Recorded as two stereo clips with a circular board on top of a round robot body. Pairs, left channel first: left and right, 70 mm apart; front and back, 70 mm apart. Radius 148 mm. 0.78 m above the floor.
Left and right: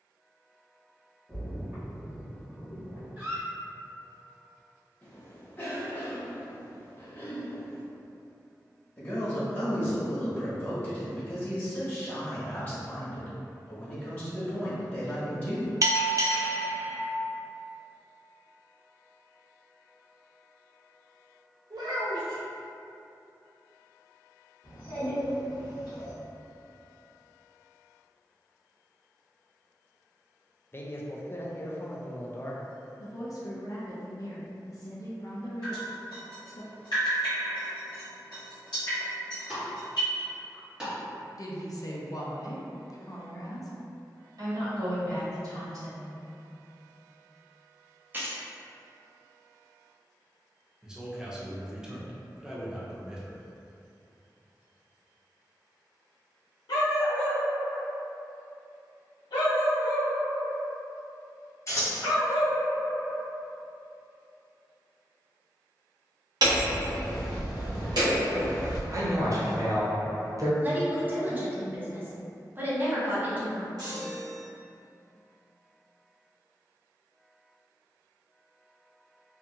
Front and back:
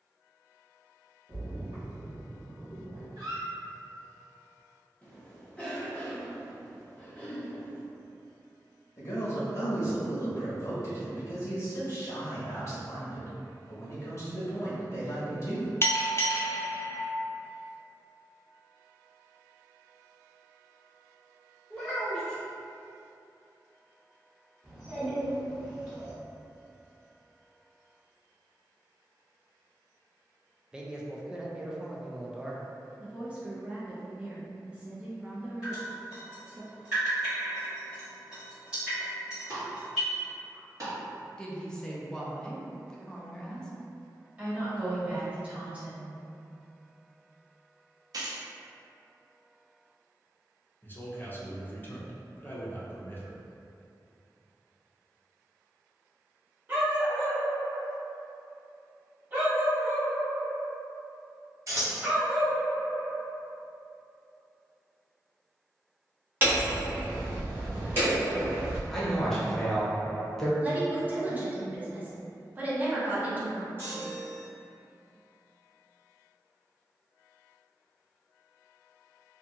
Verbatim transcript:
The girls are always a little provoked at him because he is so shy and absent-minded. But when he comes to the point, they like him too. Mouse! Aduh. Baby, if both good, I'd get her phone if you want, Dora. The voice grew rapidly nearer, ascending from the room. Did he say why? Oliver asked. I'm not going back to Taunton. Miss Oldcastle would have returned, but I would not permit her. I know I should fail. There Letty was diligent in business, but it never got into her.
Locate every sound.
1.3 s a splash: 155° right, 1.0 m
3.2 s a squeak: 165° right, 1.1 m
5.0 s a cough: 55° left, 1.1 m
9.0 s a man speaking: 25° left, 1.3 m
15.8 s a bell: 55° right, 0.6 m
21.7 s a child speaking: 90° right, 0.9 m
24.6 s a child speaking: 105° left, 1.1 m
30.7 s a man speaking: 110° left, 0.6 m
33.0 s a woman speaking: 110° left, 0.5 m
35.6 s dripping: 100° left, 0.6 m
39.5 s a pop: 170° right, 1.3 m
41.3 s a woman speaking: 75° left, 0.7 m
44.4 s a woman speaking: 110° right, 1.4 m
48.1 s keys jangling: 155° right, 0.6 m
50.8 s a man speaking: 20° right, 0.9 m
56.7 s a dog barking: 115° left, 0.8 m
61.7 s scissors: 135° left, 1.1 m
66.4 s hammering: 120° right, 0.9 m
68.9 s a man speaking: 80° right, 0.9 m
70.6 s a woman speaking: 135° right, 1.0 m
73.8 s a chime: 120° right, 0.5 m